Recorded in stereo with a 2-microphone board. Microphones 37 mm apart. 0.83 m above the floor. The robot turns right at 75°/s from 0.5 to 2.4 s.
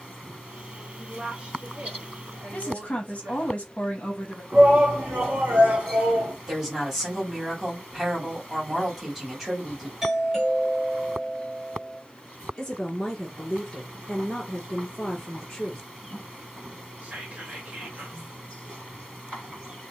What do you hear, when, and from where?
1.0 s a woman speaking: 160° right, 1.7 m; by 3.5 s 55° right, 1.7 m
2.5 s a woman speaking: 40° left (ahead or behind), 1.2 m
4.5 s a shout: 50° right (ahead or behind), 1.8 m
6.5 s a woman speaking: 15° right (ahead or behind), 2 m
10.0 s a doorbell: 20° right (ahead or behind), 2.5 m
12.6 s a woman speaking: 15° left (ahead or behind), 1.0 m
17.0 s whispering: 40° right (ahead or behind), 1.1 m